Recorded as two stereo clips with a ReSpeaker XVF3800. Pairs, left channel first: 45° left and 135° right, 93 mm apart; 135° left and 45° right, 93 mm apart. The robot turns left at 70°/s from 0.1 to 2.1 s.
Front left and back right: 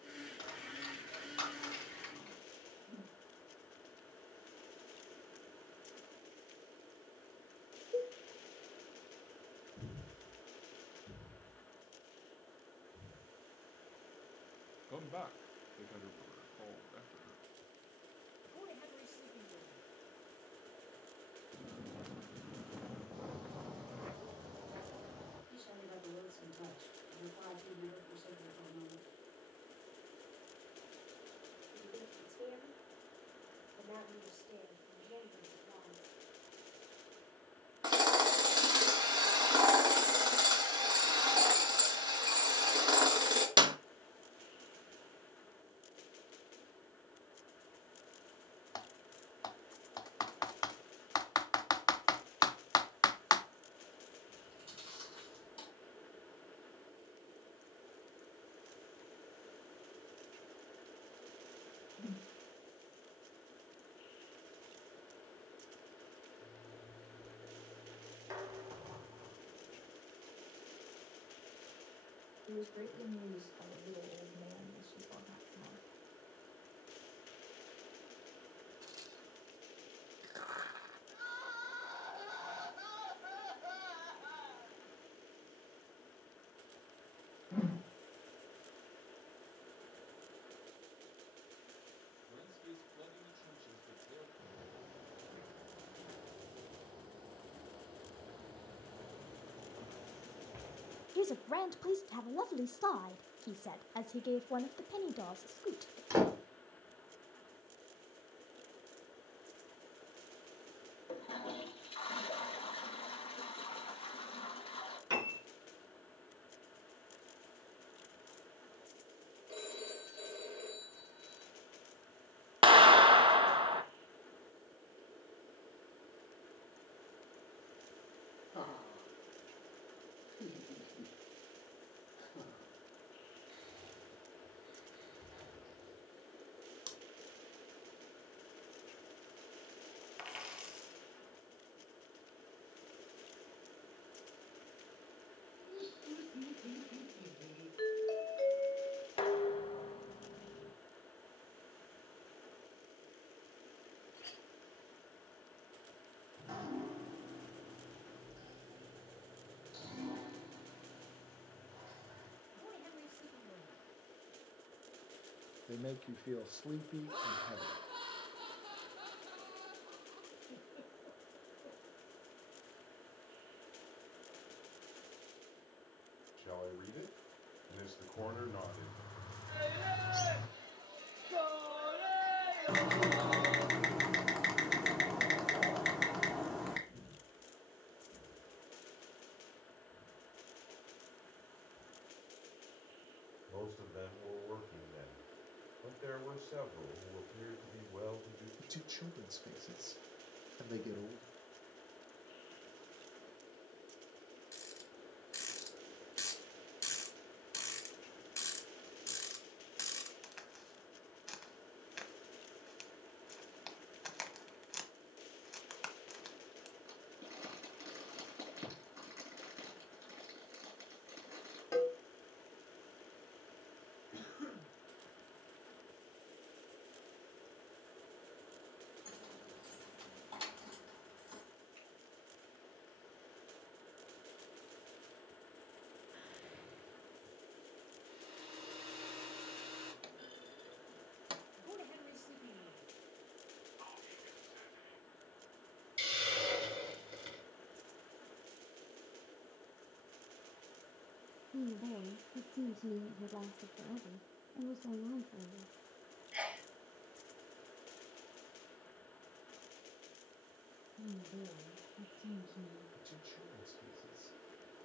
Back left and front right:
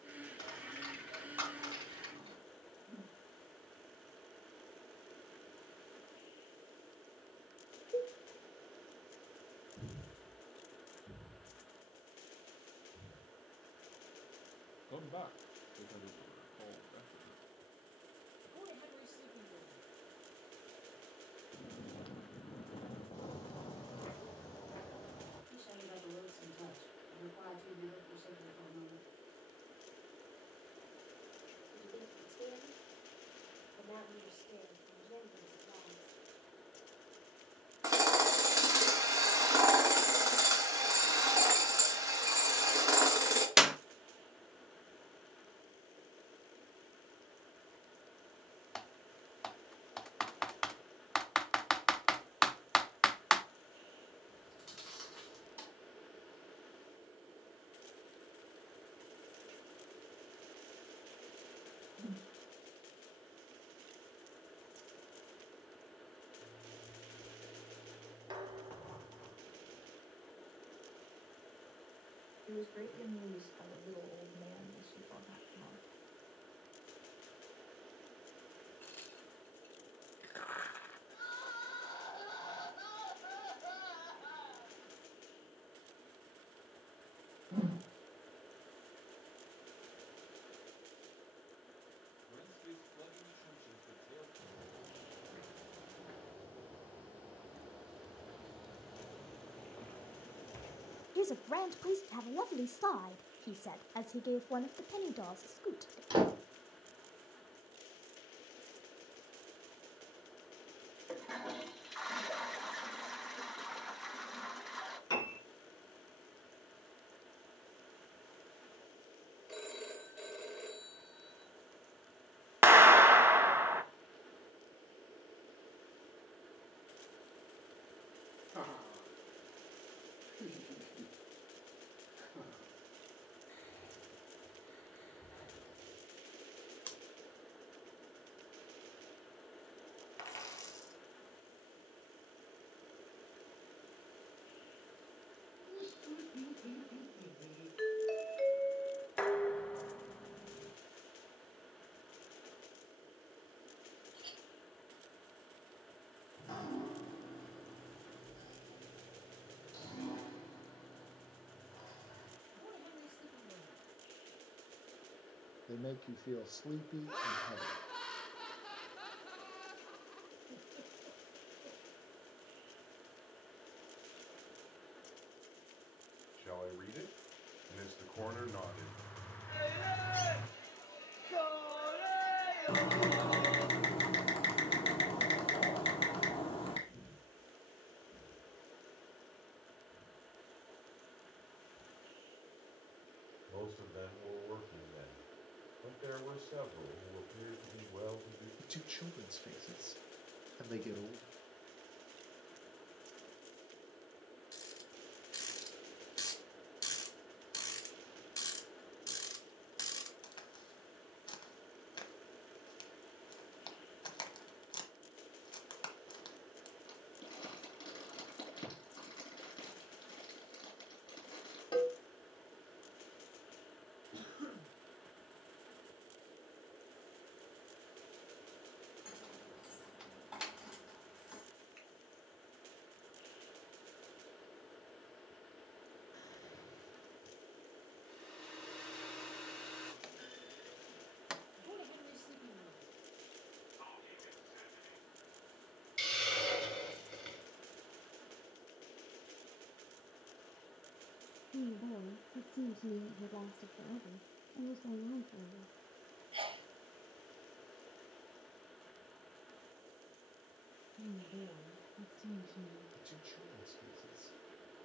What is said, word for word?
Come back. We can recall better. Oh, Henry sleeping room. Wish I had the words in touch. The party we have to set up on our. But not understand. Genders wrong. It was greatly amused by the little old man as she saw that mark. Wednesday's flooding trenches with tail Here's a grand place to have a lovely slide, he said, as he gave one of the penny dolls a scoot. They make you feel sleepy and heavy. Shall I read it? Miss the Corner nodded. Most of them were working men, but there were several who appeared to be well-to-do. Two children's faces. Have they get old? Being a boy, it seemed to me it had lasted forever, and was going on forever. Being a boy, it seemed to me... The two children's faces.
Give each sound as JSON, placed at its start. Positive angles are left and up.
{"t": 0.4, "sound": "a dropped coin", "azimuth_deg": 90, "distance_m": 3.5}
{"t": 2.9, "sound": "a whoosh", "azimuth_deg": -120, "distance_m": 1.3}
{"t": 7.9, "sound": "a cowbell", "azimuth_deg": -175, "distance_m": 0.9}
{"t": 9.8, "sound": "breathing", "azimuth_deg": -140, "distance_m": 3.0}
{"t": 14.9, "sound": "a man speaking", "azimuth_deg": 130, "distance_m": 1.1}
{"t": 18.4, "sound": "a woman speaking", "azimuth_deg": -10, "distance_m": 2.5}
{"t": 21.5, "sound": "snoring", "azimuth_deg": 140, "distance_m": 0.6}
{"t": 23.1, "sound": "footsteps", "azimuth_deg": -165, "distance_m": 3.5}
{"t": 25.5, "sound": "a woman speaking", "azimuth_deg": -155, "distance_m": 5.5}
{"t": 31.7, "sound": "a woman speaking", "azimuth_deg": 175, "distance_m": 5.0}
{"t": 37.8, "sound": "hammering", "azimuth_deg": -95, "distance_m": 1.3}
{"t": 43.6, "sound": "a clap", "azimuth_deg": -130, "distance_m": 0.5}
{"t": 48.8, "sound": "typing on a keyboard", "azimuth_deg": 55, "distance_m": 0.5}
{"t": 54.3, "sound": "chewing", "azimuth_deg": -135, "distance_m": 5.0}
{"t": 55.6, "sound": "a snare drum", "azimuth_deg": 25, "distance_m": 3.0}
{"t": 62.0, "sound": "a whoosh", "azimuth_deg": -10, "distance_m": 0.6}
{"t": 66.4, "sound": "a zipper", "azimuth_deg": -155, "distance_m": 3.5}
{"t": 68.3, "sound": "dishes clattering", "azimuth_deg": -85, "distance_m": 1.2}
{"t": 72.5, "sound": "a woman speaking", "azimuth_deg": -120, "distance_m": 4.0}
{"t": 78.8, "sound": "a crack", "azimuth_deg": -165, "distance_m": 0.8}
{"t": 81.1, "sound": "crying", "azimuth_deg": 175, "distance_m": 2.0}
{"t": 87.5, "sound": "a whoosh", "azimuth_deg": -30, "distance_m": 1.5}
{"t": 92.3, "sound": "a man speaking", "azimuth_deg": -160, "distance_m": 2.5}
{"t": 94.4, "sound": "footsteps", "azimuth_deg": -105, "distance_m": 3.5}
{"t": 101.2, "sound": "a woman speaking", "azimuth_deg": 85, "distance_m": 0.6}
{"t": 106.1, "sound": "a door slam", "azimuth_deg": -80, "distance_m": 2.0}
{"t": 111.1, "sound": "a toilet flushing", "azimuth_deg": 45, "distance_m": 0.8}
{"t": 115.1, "sound": "a piano", "azimuth_deg": -175, "distance_m": 4.0}
{"t": 119.5, "sound": "a phone ringing", "azimuth_deg": -135, "distance_m": 2.5}
{"t": 122.6, "sound": "a clap", "azimuth_deg": -110, "distance_m": 0.6}
{"t": 128.5, "sound": "laughter", "azimuth_deg": 25, "distance_m": 2.5}
{"t": 133.5, "sound": "whispering", "azimuth_deg": -160, "distance_m": 3.5}
{"t": 136.9, "sound": "scissors", "azimuth_deg": -155, "distance_m": 1.3}
{"t": 140.2, "sound": "a dropped coin", "azimuth_deg": 155, "distance_m": 1.2}
{"t": 145.6, "sound": "laughter", "azimuth_deg": -165, "distance_m": 5.5}
{"t": 147.8, "sound": "a doorbell", "azimuth_deg": 55, "distance_m": 1.0}
{"t": 149.2, "sound": "dishes clattering", "azimuth_deg": 60, "distance_m": 0.6}
{"t": 154.1, "sound": "a clink", "azimuth_deg": -15, "distance_m": 0.8}
{"t": 156.4, "sound": "dripping", "azimuth_deg": 180, "distance_m": 5.0}
{"t": 162.5, "sound": "a woman speaking", "azimuth_deg": -65, "distance_m": 3.5}
{"t": 165.7, "sound": "a man speaking", "azimuth_deg": 150, "distance_m": 0.8}
{"t": 167.1, "sound": "laughter", "azimuth_deg": -145, "distance_m": 0.8}
{"t": 170.4, "sound": "a giggle", "azimuth_deg": 0, "distance_m": 2.0}
{"t": 176.4, "sound": "a man speaking", "azimuth_deg": 65, "distance_m": 1.9}
{"t": 178.2, "sound": "a bird", "azimuth_deg": 70, "distance_m": 0.8}
{"t": 179.5, "sound": "singing", "azimuth_deg": -175, "distance_m": 0.8}
{"t": 182.7, "sound": "typing on a keyboard", "azimuth_deg": 140, "distance_m": 1.8}
{"t": 186.9, "sound": "breathing", "azimuth_deg": 175, "distance_m": 3.0}
{"t": 193.5, "sound": "a man speaking", "azimuth_deg": -75, "distance_m": 3.5}
{"t": 198.6, "sound": "a man speaking", "azimuth_deg": -120, "distance_m": 1.1}
{"t": 204.5, "sound": "a rattle", "azimuth_deg": 95, "distance_m": 1.4}
{"t": 210.2, "sound": "a crack", "azimuth_deg": 135, "distance_m": 1.3}
{"t": 216.8, "sound": "crumpling", "azimuth_deg": 170, "distance_m": 5.0}
{"t": 221.7, "sound": "a cowbell", "azimuth_deg": 100, "distance_m": 1.7}
{"t": 224.1, "sound": "a cough", "azimuth_deg": -15, "distance_m": 3.5}
{"t": 229.1, "sound": "keys jangling", "azimuth_deg": -130, "distance_m": 4.5}
{"t": 231.8, "sound": "a finger snap", "azimuth_deg": -130, "distance_m": 5.0}
{"t": 236.1, "sound": "whispering", "azimuth_deg": 155, "distance_m": 0.8}
{"t": 238.1, "sound": "a hair dryer", "azimuth_deg": -145, "distance_m": 6.0}
{"t": 240.0, "sound": "a clunk", "azimuth_deg": -125, "distance_m": 0.7}
{"t": 241.6, "sound": "a woman speaking", "azimuth_deg": -75, "distance_m": 2.0}
{"t": 243.7, "sound": "whispering", "azimuth_deg": -170, "distance_m": 5.0}
{"t": 246.0, "sound": "a hiss", "azimuth_deg": -140, "distance_m": 6.0}
{"t": 251.5, "sound": "a woman speaking", "azimuth_deg": 135, "distance_m": 0.8}
{"t": 256.3, "sound": "a sneeze", "azimuth_deg": -60, "distance_m": 0.5}
{"t": 261.0, "sound": "a woman speaking", "azimuth_deg": -130, "distance_m": 1.7}
{"t": 262.9, "sound": "a man speaking", "azimuth_deg": -120, "distance_m": 2.5}